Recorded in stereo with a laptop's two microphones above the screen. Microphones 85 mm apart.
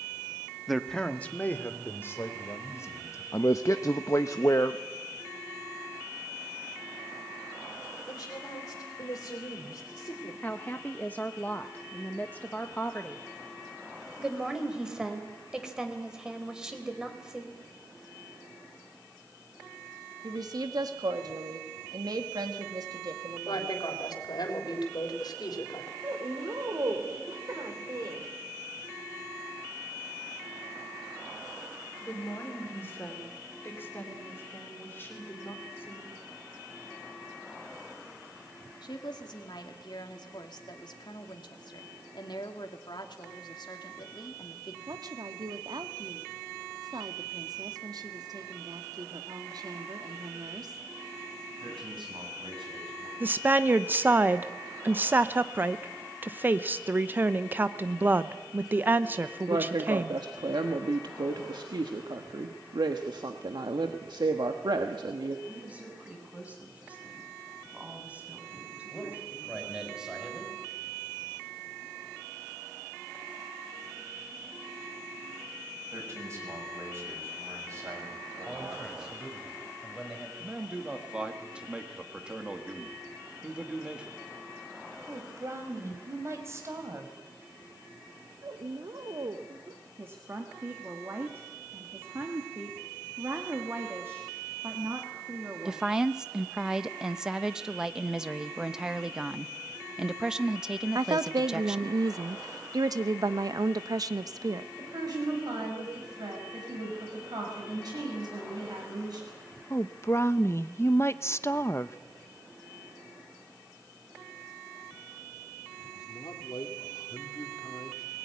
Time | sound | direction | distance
0.7 | a man speaking | 5° right (ahead or behind) | 1.2 m
3.3 | a man speaking | 40° left (ahead or behind) | 0.7 m
8.1 | a woman speaking | 65° left (ahead or behind) | 3.5 m
10.4 | a woman speaking | 20° left (ahead or behind) | 0.8 m
14.2 | a woman speaking | 10° right (ahead or behind) | 3.5 m
20.2 | a woman speaking | 60° right (ahead or behind) | 1.9 m
23.5 | a woman speaking | 60° left (ahead or behind) | 3.5 m
26.0 | a woman speaking | 50° right (ahead or behind) | 3 m
32.0 | a woman speaking | 30° left (ahead or behind) | 3.5 m
38.8 | a woman speaking | 65° left (ahead or behind) | 2.5 m
44.9 | a woman speaking | 60° right (ahead or behind) | 1.9 m
51.6 | a man speaking | 80° right | 6.5 m
53.2 | a woman speaking | 25° right (ahead or behind) | 0.8 m
59.5 | a woman speaking | 70° right (ahead or behind) | 1.3 m
65.5 | a woman speaking | 20° right (ahead or behind) | 6.5 m
68.9 | a man speaking | 10° right (ahead or behind) | 4.5 m
75.9 | a man speaking | 40° right (ahead or behind) | 5.5 m
78.5 | a man speaking | 10° right (ahead or behind) | 6 m
80.4 | a man speaking | 15° right (ahead or behind) | 1.8 m
85.1 | a woman speaking | 40° right (ahead or behind) | 4.5 m
88.4 | a woman speaking | 50° right (ahead or behind) | 1.1 m
90.0 | a woman speaking | 30° right (ahead or behind) | 1.6 m
95.7 | a woman speaking | 10° right (ahead or behind) | 0.9 m
101.0 | a woman speaking | 55° right (ahead or behind) | 0.8 m
104.8 | a woman speaking | 60° right (ahead or behind) | 6 m
109.7 | a woman speaking | 35° left (ahead or behind) | 0.7 m
115.9 | a man speaking | 55° left (ahead or behind) | 2.5 m